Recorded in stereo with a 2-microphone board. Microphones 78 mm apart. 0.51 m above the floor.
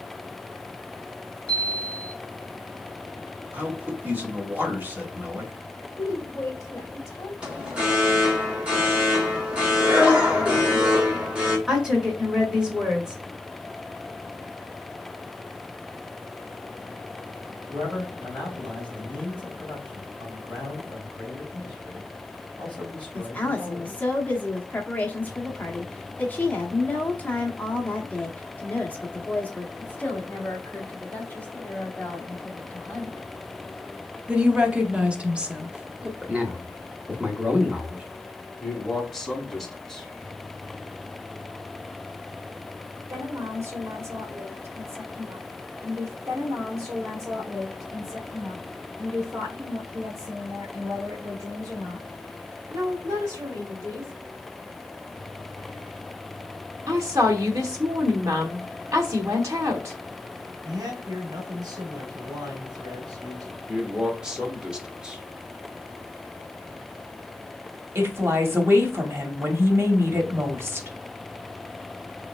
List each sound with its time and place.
1.5 s a chime: 15° left (ahead or behind), 1.5 m
3.5 s a man speaking: 25° right (ahead or behind), 1.1 m
6.0 s a woman speaking: 40° left (ahead or behind), 1.5 m
7.4 s an alarm: 15° right (ahead or behind), 1.1 m
11.7 s a woman speaking: 10° right (ahead or behind), 1.8 m
17.7 s a man speaking: 10° left (ahead or behind), 2.5 m
23.1 s a woman speaking: 20° left (ahead or behind), 0.9 m
29.8 s a woman speaking: 25° left (ahead or behind), 1.0 m
34.3 s a woman speaking: 15° right (ahead or behind), 0.6 m
36.2 s a man speaking: 15° right (ahead or behind), 0.7 m
38.6 s a man speaking: 5° left (ahead or behind), 2.5 m
43.1 s a woman speaking: 35° right (ahead or behind), 1.0 m
46.2 s a woman speaking: 40° right (ahead or behind), 1.4 m
52.7 s a woman speaking: 40° right (ahead or behind), 1.7 m
56.9 s a woman speaking: 40° right (ahead or behind), 0.9 m
60.6 s a man speaking: 55° right (ahead or behind), 1.2 m
63.7 s a man speaking: 10° right (ahead or behind), 1.0 m
68.0 s a woman speaking: 30° right (ahead or behind), 1.0 m